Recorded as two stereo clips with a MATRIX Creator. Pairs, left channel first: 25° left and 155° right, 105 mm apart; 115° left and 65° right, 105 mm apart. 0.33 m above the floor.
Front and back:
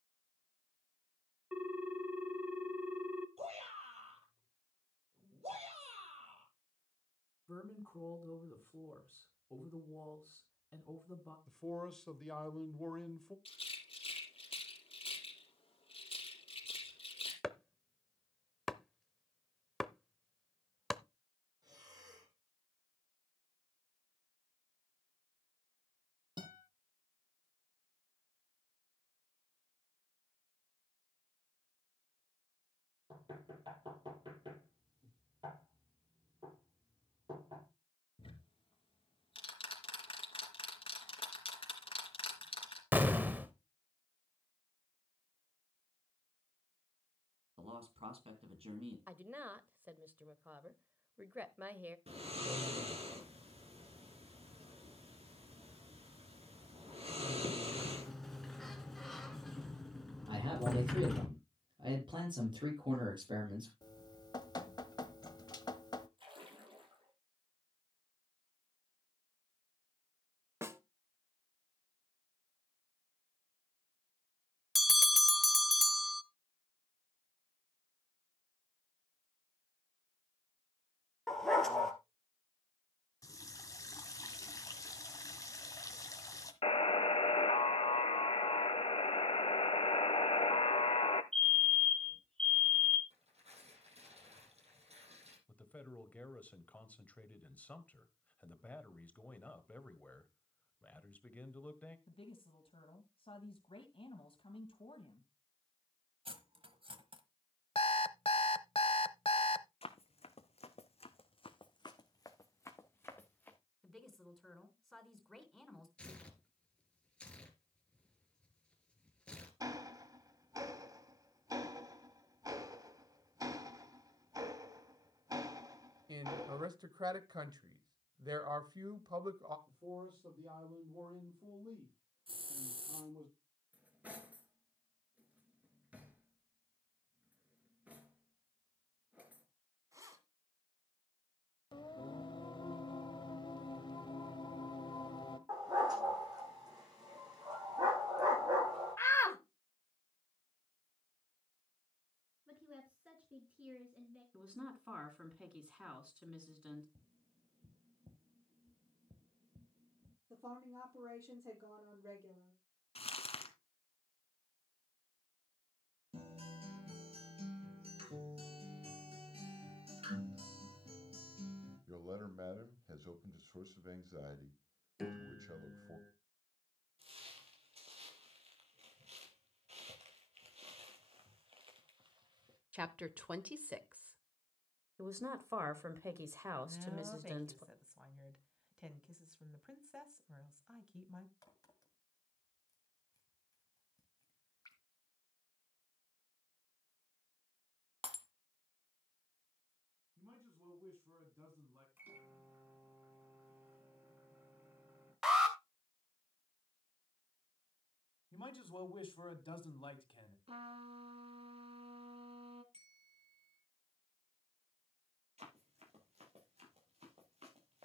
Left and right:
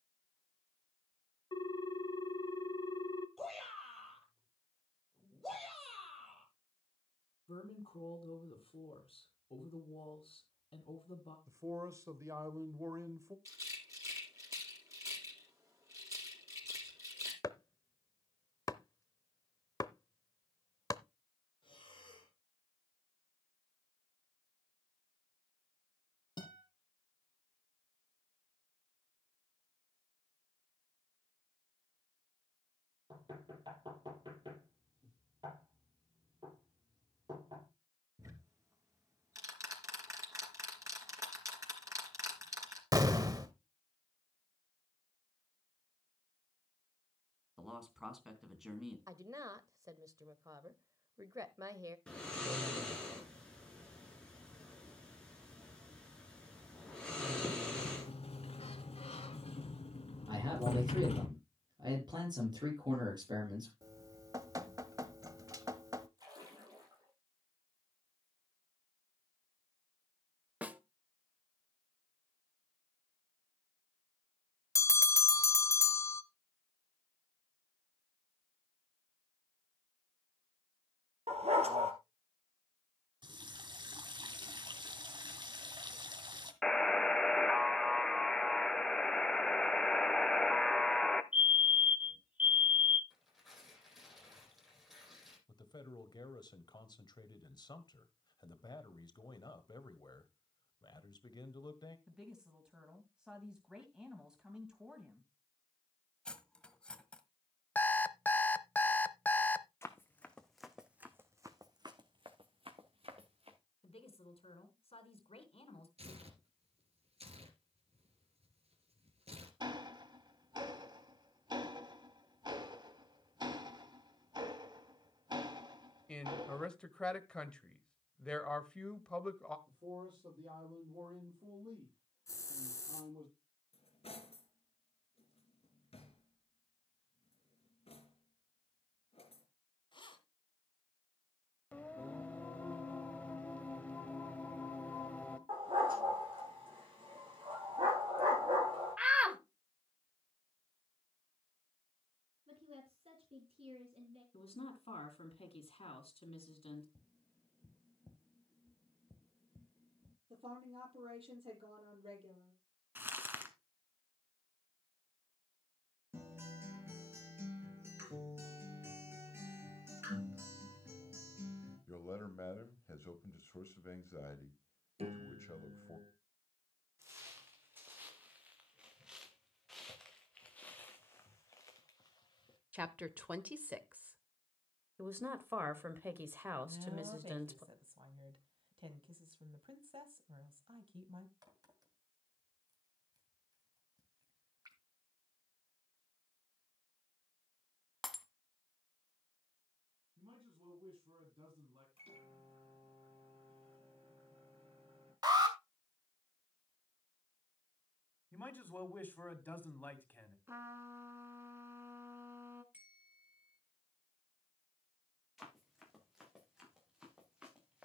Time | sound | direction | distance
1.5 | a ringtone | 130° left | 1.1 m
3.4 | a shout | 160° right | 9 m
7.5 | a woman speaking | 105° left | 3 m
11.5 | a man speaking | 60° right | 1.3 m
13.4 | a rattle | 10° right | 4 m
17.4 | chopping | 110° left | 0.7 m
21.6 | breathing | 150° left | 3.5 m
26.4 | a guitar | 160° left | 5 m
33.1 | knocking | 115° right | 7 m
38.2 | ticking | 10° right | 3 m
42.9 | an explosion | 95° right | 0.9 m
47.6 | a man speaking | 155° right | 3 m
49.1 | a woman speaking | 100° right | 1.0 m
52.1 | snoring | 170° right | 4.5 m
57.7 | a sliding door | 110° left | 1.5 m
60.3 | a man speaking | 115° right | 6.5 m
63.8 | dripping | 20° right | 0.9 m
66.2 | a splash | 120° right | 6 m
70.6 | a snare drum | 130° right | 0.8 m
74.8 | a bell | 115° left | 0.8 m
81.3 | a dog barking | 65° right | 2 m
83.2 | a running tap | 30° right | 1.7 m
86.6 | a buzzer | 30° left | 0.9 m
91.3 | a fire alarm | 145° right | 6.5 m
93.1 | tearing paper | 155° right | 9.5 m
95.5 | a man speaking | 95° left | 1.5 m
102.1 | a woman speaking | 15° left | 2.5 m
106.2 | cutlery clinking | 170° right | 1.2 m
107.8 | an alarm clock | 40° left | 0.6 m
109.8 | running footsteps | 45° left | 1.5 m
113.8 | a woman speaking | 115° left | 3.5 m
116.0 | tearing paper | 55° right | 2.5 m
119.6 | ticking | 105° right | 0.8 m
126.1 | a man speaking | 170° right | 1.3 m
129.7 | a man speaking | 110° right | 8.5 m
132.3 | a hiss | 170° left | 1.6 m
133.7 | cutlery clinking | 125° left | 3 m
139.9 | keys jangling | 145° left | 2.5 m
141.7 | singing | 40° left | 1.3 m
145.5 | a dog barking | 105° right | 7 m
149.0 | a shout | 5° right | 1.0 m
152.5 | a woman speaking | 80° right | 4.5 m
154.3 | a woman speaking | 125° left | 3.5 m
156.9 | tapping | 175° right | 1.7 m
160.3 | a woman speaking | 100° right | 8.5 m
162.9 | crumpling | straight ahead | 1.5 m
166.1 | a guitar | 135° right | 5 m
171.9 | a man speaking | 165° left | 1.7 m
175.0 | a piano | 70° right | 2 m
177.0 | footsteps | 130° right | 4.5 m
182.7 | a woman speaking | 115° right | 0.8 m
185.0 | a woman speaking | 120° right | 1.2 m
186.6 | a woman speaking | 75° right | 1.9 m
191.4 | a crack | 25° right | 2.5 m
198.0 | breaking glass | 160° right | 1.4 m
200.2 | a man speaking | 95° right | 3.5 m
202.0 | a microwave | 85° right | 8 m
205.2 | an alarm | 75° right | 2.5 m
208.3 | a man speaking | 40° left | 2.5 m
210.5 | a trumpet | 135° right | 1.2 m
212.7 | a bell | 145° right | 9 m
215.4 | running footsteps | 155° right | 7 m